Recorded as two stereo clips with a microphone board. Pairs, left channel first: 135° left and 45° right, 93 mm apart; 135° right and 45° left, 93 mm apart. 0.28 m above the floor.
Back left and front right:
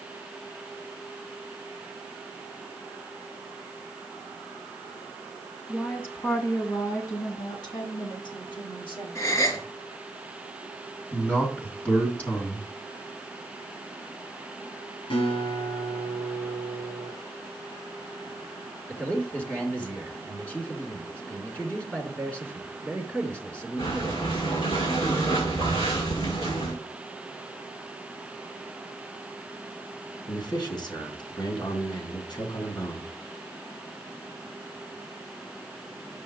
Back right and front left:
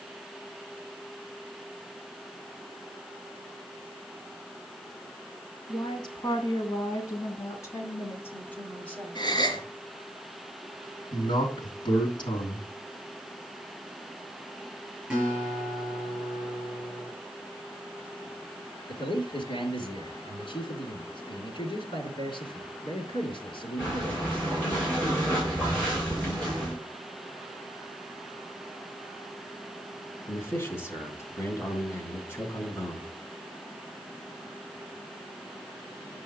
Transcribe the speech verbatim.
Wyatt's party arrived in about ten minutes after Marcel. Knock a third time. The Caliph was Grand Vizier and the Chief of the Eunuchs, being introduced by the fair Safie, very courteously saluted the When the fish was served, the Grand Army men would choke on a bone.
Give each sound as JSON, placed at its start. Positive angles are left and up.
{"t": 5.7, "sound": "a woman speaking", "azimuth_deg": -155, "distance_m": 2.5}
{"t": 9.2, "sound": "a gasp", "azimuth_deg": -170, "distance_m": 4.0}
{"t": 11.1, "sound": "a man speaking", "azimuth_deg": -150, "distance_m": 2.5}
{"t": 15.1, "sound": "a guitar", "azimuth_deg": 125, "distance_m": 6.0}
{"t": 18.9, "sound": "a man speaking", "azimuth_deg": -150, "distance_m": 3.0}
{"t": 23.8, "sound": "breathing", "azimuth_deg": 145, "distance_m": 5.0}
{"t": 30.3, "sound": "a man speaking", "azimuth_deg": 165, "distance_m": 2.5}